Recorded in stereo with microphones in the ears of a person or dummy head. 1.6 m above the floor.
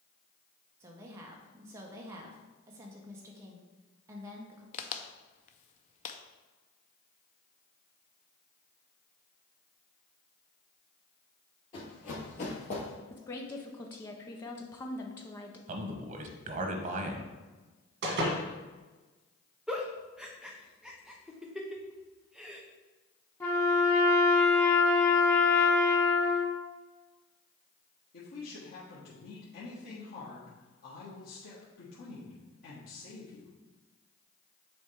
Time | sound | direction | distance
0.8 | a woman speaking | 20° right (ahead or behind) | 0.8 m
4.7 | a crack | 40° left (ahead or behind) | 0.6 m
11.7 | running footsteps | 30° left (ahead or behind) | 1.8 m
13.1 | a woman speaking | 15° left (ahead or behind) | 0.6 m
15.7 | a man speaking | 50° right (ahead or behind) | 0.9 m
18.0 | a door slam | 75° right (ahead or behind) | 1.4 m
19.7 | a giggle | 5° right (ahead or behind) | 0.7 m
23.4 | a trumpet | 10° left (ahead or behind) | 1.2 m
28.1 | a woman speaking | 60° left (ahead or behind) | 1.5 m